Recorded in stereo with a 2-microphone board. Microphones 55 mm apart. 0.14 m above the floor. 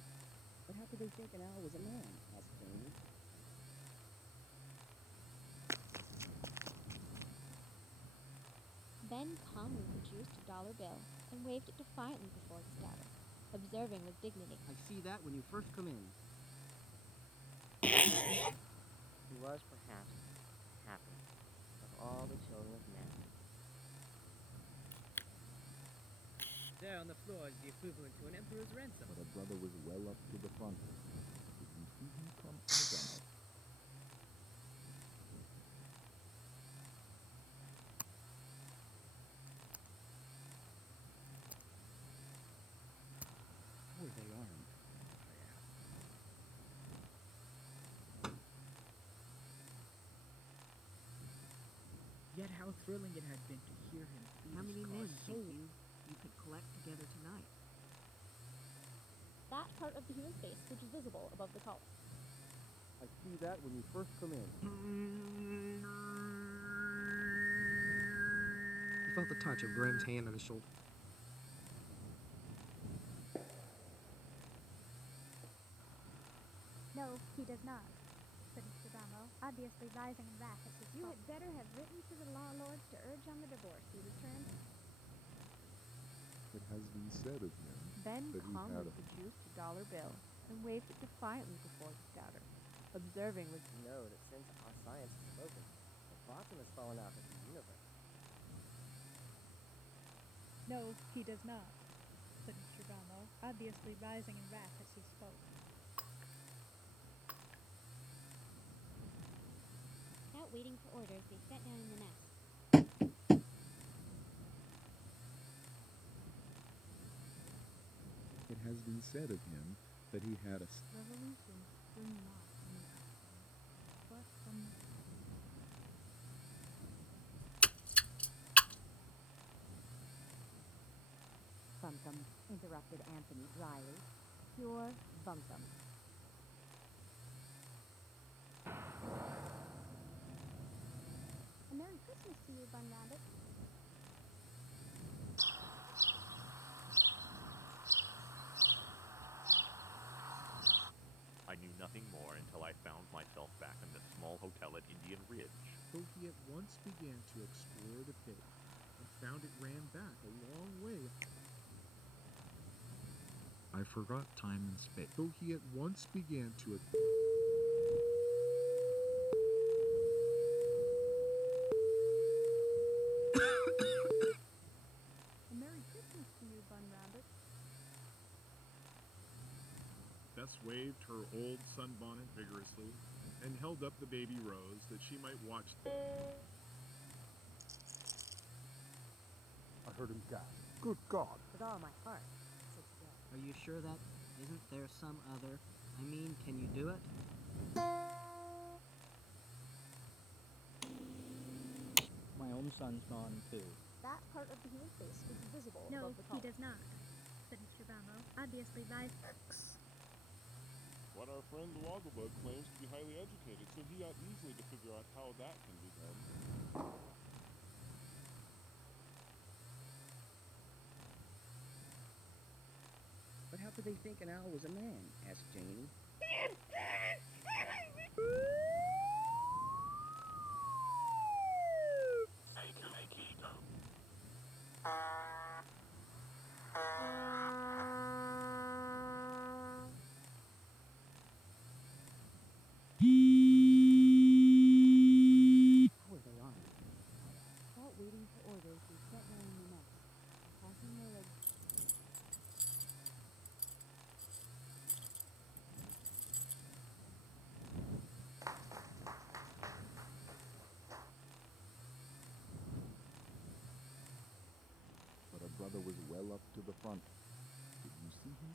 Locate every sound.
0.7 s a man speaking: 65° left (ahead or behind); by 3.0 s 75° left (ahead or behind)
5.7 s running footsteps: 55° right (ahead or behind); by 7.3 s 60° right (ahead or behind)
9.0 s a woman speaking: 5° left (ahead or behind)
14.7 s a man speaking: 20° left (ahead or behind)
17.8 s a zipper: 30° left (ahead or behind)
19.3 s a man speaking: centre (ahead or behind)
24.9 s a camera shutter: 40° left (ahead or behind)
26.8 s a man speaking: 35° right (ahead or behind)
29.1 s a man speaking: 45° right (ahead or behind)
32.7 s breaking glass: 5° left (ahead or behind)
38.0 s scissors: 30° right (ahead or behind)
43.9 s a man speaking: 35° right (ahead or behind)
48.2 s a microwave: 10° right (ahead or behind)
52.3 s a man speaking: 25° right (ahead or behind)
54.5 s a woman speaking: 30° right (ahead or behind)
59.5 s a woman speaking: 40° left (ahead or behind)
63.0 s a man speaking: 40° left (ahead or behind)
64.6 s singing: 10° right (ahead or behind)
69.1 s a man speaking: 5° left (ahead or behind)
73.3 s a gunshot: 5° right (ahead or behind)
76.9 s a woman speaking: 25° right (ahead or behind)
80.9 s a woman speaking: 25° left (ahead or behind)
86.5 s a man speaking: 20° left (ahead or behind)
88.0 s a woman speaking: 50° right (ahead or behind)
93.7 s a man speaking: 40° left (ahead or behind)
100.7 s a woman speaking: 55° right (ahead or behind)
106.0 s breaking glass: 25° right (ahead or behind)
110.3 s a woman speaking: 35° left (ahead or behind)
112.7 s tapping: 5° left (ahead or behind)
118.5 s a man speaking: 20° left (ahead or behind)
120.9 s a woman speaking: 70° right (ahead or behind)
127.4 s a splash: 25° left (ahead or behind)
131.8 s a woman speaking: 40° left (ahead or behind)
138.7 s a door slam: 45° right (ahead or behind)
141.7 s a woman speaking: 55° right (ahead or behind)
145.4 s a bird: 60° right (ahead or behind)
151.5 s a man speaking: 40° right (ahead or behind)
155.9 s a man speaking: 5° right (ahead or behind)
161.2 s a finger snap: 60° right (ahead or behind)
163.7 s a man speaking: 30° left (ahead or behind)
165.2 s a man speaking: 10° left (ahead or behind)
166.9 s an alarm: 15° right (ahead or behind)
173.3 s a cough: 5° left (ahead or behind)
175.5 s a woman speaking: 30° right (ahead or behind)
180.4 s a man speaking: 30° right (ahead or behind)
185.8 s a piano: centre (ahead or behind)
187.6 s a rattle: 60° right (ahead or behind)
189.9 s a man speaking: 75° right (ahead or behind)
191.5 s a woman speaking: 75° right (ahead or behind)
193.3 s a man speaking: 5° right (ahead or behind)
197.8 s a guitar: 10° right (ahead or behind)
200.8 s typing on a keyboard: centre (ahead or behind)
202.3 s a man speaking: 40° left (ahead or behind)
204.0 s a woman speaking: 75° left (ahead or behind)
205.9 s a woman speaking: 50° right (ahead or behind)
209.2 s whispering: 50° left (ahead or behind)
211.1 s a man speaking: 15° left (ahead or behind)
216.8 s an explosion: 20° right (ahead or behind)
223.5 s a man speaking: 25° right (ahead or behind)
226.2 s a scream: 20° left (ahead or behind)
228.2 s a siren: 40° right (ahead or behind); by 232.3 s 45° right (ahead or behind)
232.5 s whispering: 45° left (ahead or behind)
234.8 s a buzzer: 45° left (ahead or behind)
237.0 s a trumpet: 65° left (ahead or behind)
243.0 s a phone buzzing: 15° left (ahead or behind)
246.0 s a man speaking: 35° right (ahead or behind)
247.7 s a woman speaking: 70° left (ahead or behind)
251.4 s keys jangling: 15° right (ahead or behind)
258.4 s footsteps: 80° right; by 261.1 s 75° right (ahead or behind)
265.3 s a man speaking: 25° right (ahead or behind)